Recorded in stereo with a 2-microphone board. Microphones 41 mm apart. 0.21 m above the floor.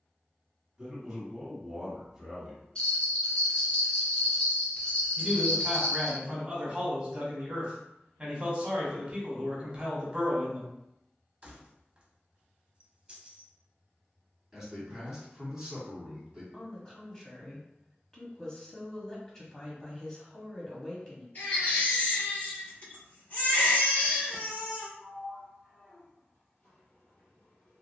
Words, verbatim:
Then it was a well-watered valley. He knew that the path ran in front of other hollows dug in the earth, and he felt sorry for the people who were compelled to burrow in them. As they passed from the supper room, they... On the contrary, Duke was so electrified by his horrid awakening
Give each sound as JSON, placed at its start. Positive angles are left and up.
{"t": 0.8, "sound": "a man speaking", "side_deg": -5, "distance_m": 1.6}
{"t": 2.8, "sound": "a bell", "side_deg": 25, "distance_m": 1.2}
{"t": 5.2, "sound": "a man speaking", "side_deg": -25, "distance_m": 1.2}
{"t": 11.4, "sound": "keys jangling", "side_deg": -25, "distance_m": 0.7}
{"t": 14.5, "sound": "a man speaking", "side_deg": -10, "distance_m": 1.4}
{"t": 16.5, "sound": "a woman speaking", "side_deg": 15, "distance_m": 1.0}
{"t": 21.4, "sound": "a baby crying", "side_deg": 45, "distance_m": 1.7}
{"t": 25.0, "sound": "a sliding door", "side_deg": 65, "distance_m": 1.5}